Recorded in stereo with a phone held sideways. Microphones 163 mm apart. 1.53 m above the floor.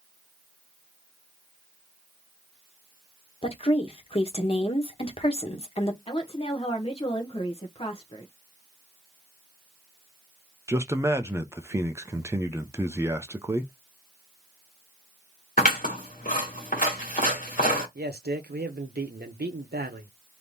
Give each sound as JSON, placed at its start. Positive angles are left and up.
{"t": 3.4, "sound": "a woman speaking", "side_deg": 35, "distance_m": 1.2}
{"t": 6.1, "sound": "a woman speaking", "side_deg": 35, "distance_m": 1.0}
{"t": 10.7, "sound": "a man speaking", "side_deg": -15, "distance_m": 0.6}
{"t": 15.6, "sound": "scissors", "side_deg": 55, "distance_m": 1.9}
{"t": 17.9, "sound": "a man speaking", "side_deg": -75, "distance_m": 1.0}